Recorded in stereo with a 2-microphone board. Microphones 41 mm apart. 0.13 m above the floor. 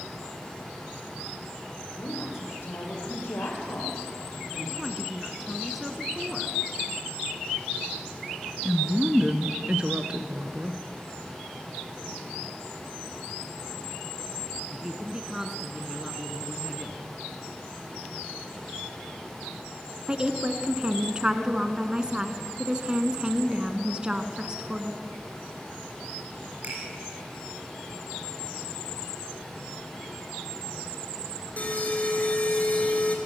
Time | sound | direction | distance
2.0 | a woman speaking | 75° left (ahead or behind) | 6.5 m
4.8 | a woman speaking | centre (ahead or behind) | 1.5 m
8.7 | a woman speaking | 30° right (ahead or behind) | 1.2 m
14.7 | a woman speaking | 15° right (ahead or behind) | 1.2 m
20.1 | a woman speaking | 20° right (ahead or behind) | 1.1 m
26.6 | a finger snap | 35° right (ahead or behind) | 6 m
31.6 | an alarm | 35° left (ahead or behind) | 3 m